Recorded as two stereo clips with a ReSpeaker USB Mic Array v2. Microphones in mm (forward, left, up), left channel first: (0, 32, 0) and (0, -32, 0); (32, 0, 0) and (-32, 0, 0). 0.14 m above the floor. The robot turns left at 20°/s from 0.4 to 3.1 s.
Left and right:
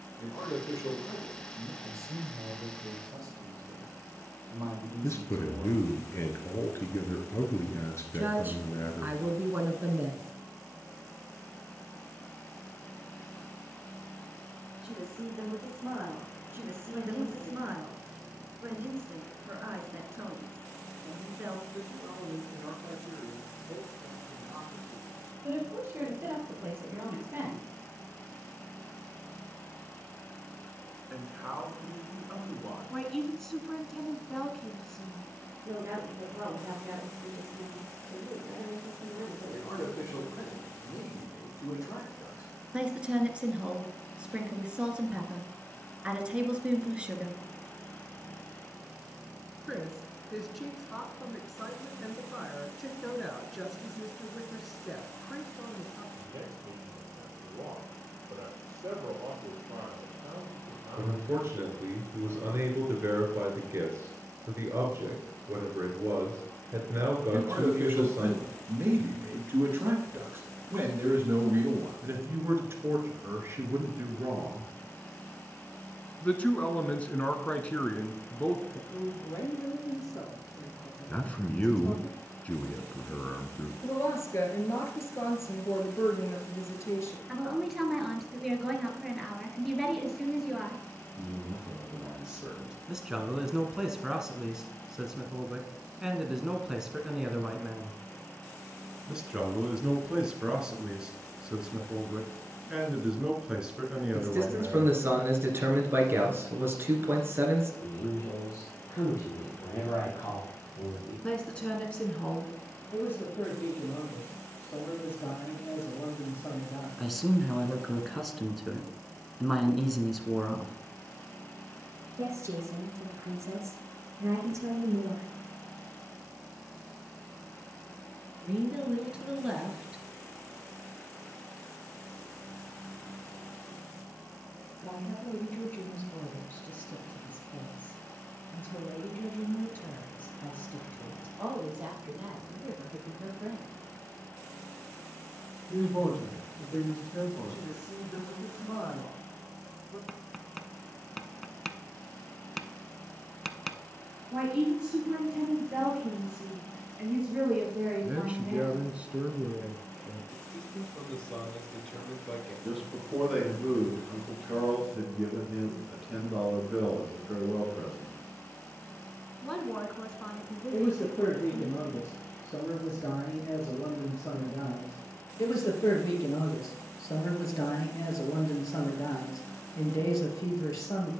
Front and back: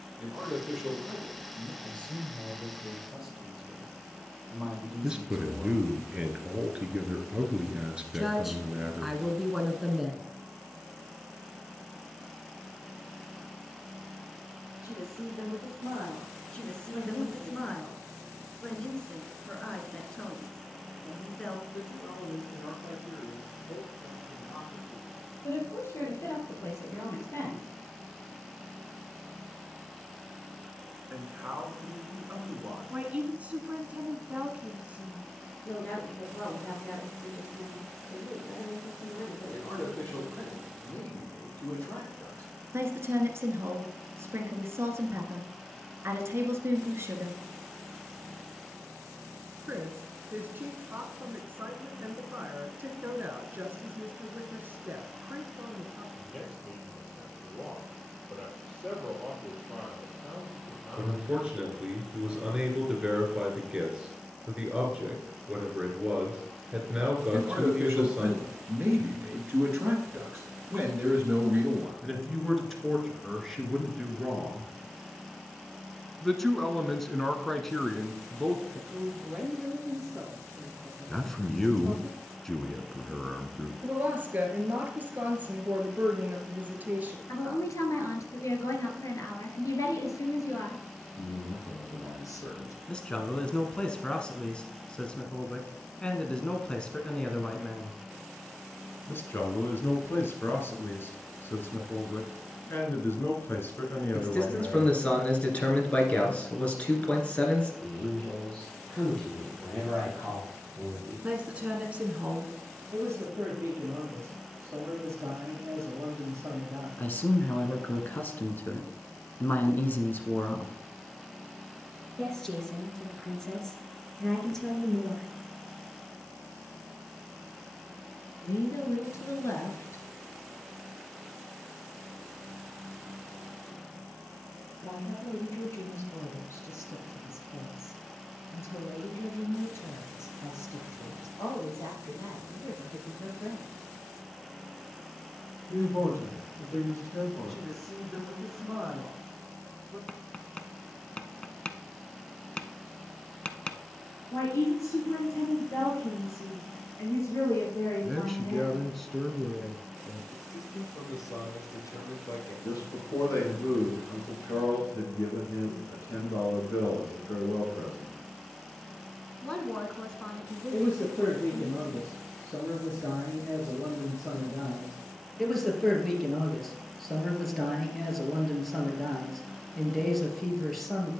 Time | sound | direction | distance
0.2 | a man speaking | 100° left | 4 m
1.8 | a man speaking | 65° right | 3.5 m
5.0 | a man speaking | 110° left | 1.6 m
8.1 | a woman speaking | 95° right | 1.3 m
14.8 | a woman speaking | 20° right | 4.5 m
16.5 | a woman speaking | 65° right | 1.7 m
21.7 | a man speaking | 20° right | 4 m
25.4 | a woman speaking | 40° right | 3.5 m
31.1 | a man speaking | 155° right | 1.9 m
32.9 | a woman speaking | 165° left | 1.2 m
35.6 | a woman speaking | 45° right | 3 m
39.5 | a man speaking | 65° left | 4.5 m
42.7 | a woman speaking | 155° right | 1.5 m
49.7 | a woman speaking | straight behind | 1.2 m
56.1 | a man speaking | 75° right | 4 m
61.0 | a man speaking | 115° right | 2.5 m
67.3 | a man speaking | 115° right | 1.7 m
72.0 | a man speaking | 85° right | 2.5 m
76.2 | a man speaking | 80° left | 1.1 m
78.9 | a woman speaking | 85° left | 3 m
81.1 | a man speaking | 75° left | 1.1 m
83.8 | a woman speaking | 120° left | 2 m
87.3 | a woman speaking | straight ahead | 2 m
91.2 | a man speaking | 15° right | 3.5 m
92.9 | a man speaking | 30° right | 1.1 m
99.1 | a man speaking | 20° right | 1.7 m
104.1 | a man speaking | 60° right | 2.5 m
107.8 | a man speaking | 70° left | 3.5 m
111.2 | a woman speaking | 135° left | 1.3 m
112.9 | a man speaking | 140° left | 3.5 m
117.0 | a man speaking | straight ahead | 1.2 m
122.2 | a woman speaking | 80° right | 2.5 m
128.4 | a woman speaking | 20° right | 1.9 m
134.8 | a woman speaking | 35° left | 2.5 m
141.4 | a woman speaking | 25° right | 3.5 m
145.7 | a man speaking | 30° left | 4.5 m
147.5 | a woman speaking | 85° left | 1.9 m
150.1 | tapping | 15° left | 0.6 m
154.3 | a woman speaking | 20° right | 3 m
158.0 | a man speaking | 80° right | 1.1 m
160.3 | a man speaking | 15° left | 2.5 m
162.6 | a man speaking | 5° right | 4.5 m
169.4 | a woman speaking | 50° left | 1.5 m
170.7 | a man speaking | 50° left | 2 m
175.4 | a man speaking | 90° left | 3 m